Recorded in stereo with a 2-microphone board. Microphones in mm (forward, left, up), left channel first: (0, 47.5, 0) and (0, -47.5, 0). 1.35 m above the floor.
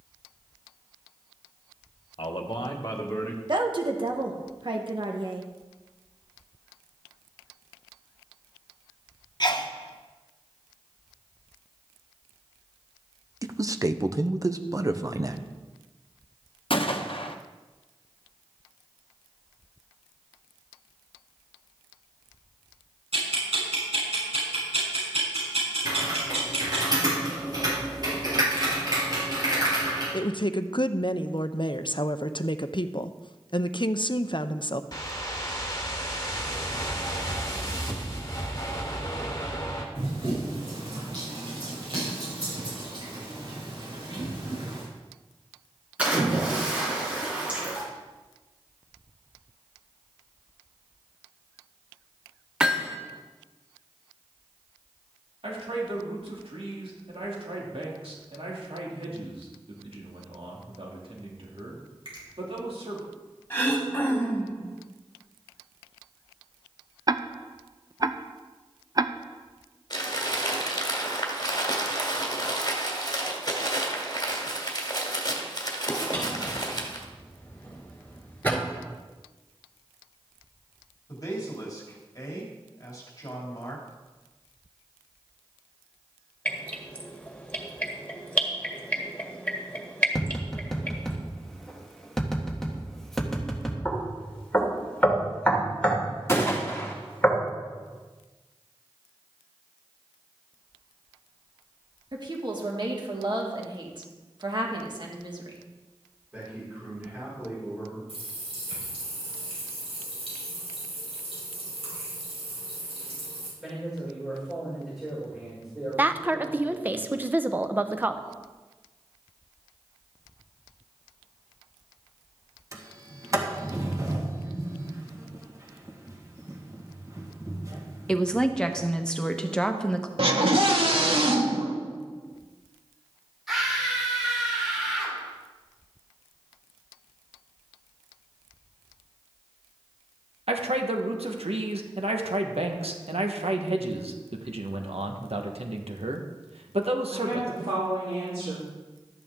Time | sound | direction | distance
2.2 | a man speaking | 65° left (ahead or behind) | 1.5 m
3.5 | a woman speaking | 50° right (ahead or behind) | 1.2 m
9.4 | a sneeze | 45° left (ahead or behind) | 1.0 m
13.4 | a man speaking | 35° right (ahead or behind) | 0.7 m
16.7 | a gunshot | 60° left (ahead or behind) | 0.8 m
23.1 | ticking | 85° right | 6.5 m
25.9 | typing on a keyboard | 40° right (ahead or behind) | 6 m
30.1 | a woman speaking | 50° left (ahead or behind) | 0.5 m
34.9 | a whoosh | 40° left (ahead or behind) | 2.0 m
40.0 | running footsteps | 55° right (ahead or behind) | 5 m
46.0 | a splash | 10° right (ahead or behind) | 5.5 m
52.6 | hammering | 10° right (ahead or behind) | 1.1 m
55.4 | a man speaking | 70° right (ahead or behind) | 3 m
62.0 | a finger snap | 60° right (ahead or behind) | 4 m
63.5 | throat clearing | 25° left (ahead or behind) | 3 m
67.1 | ticking | 40° right (ahead or behind) | 0.5 m
69.9 | crumpling | 45° left (ahead or behind) | 2 m
76.1 | a drawer | 20° left (ahead or behind) | 5 m
81.1 | a man speaking | 35° left (ahead or behind) | 2.5 m
86.5 | dripping | 10° left (ahead or behind) | 1.8 m
90.2 | tapping | 5° left (ahead or behind) | 1.7 m
93.8 | knocking | 15° left (ahead or behind) | 2.5 m
96.3 | a gunshot | 30° left (ahead or behind) | 1.8 m
102.1 | a woman speaking | 50° right (ahead or behind) | 2 m
106.3 | a man speaking | 15° right (ahead or behind) | 5.5 m
108.1 | a running tap | 75° right (ahead or behind) | 4.5 m
113.6 | a man speaking | 5° right (ahead or behind) | 6 m
116.0 | a woman speaking | 20° right (ahead or behind) | 0.7 m
122.7 | a sliding door | 35° right (ahead or behind) | 1.7 m
128.1 | a woman speaking | 10° left (ahead or behind) | 1.0 m
130.2 | a scream | 65° right (ahead or behind) | 2 m
133.5 | a scream | 5° right (ahead or behind) | 4.5 m
140.5 | a man speaking | 80° right | 1.3 m
147.1 | a woman speaking | 85° right | 3.5 m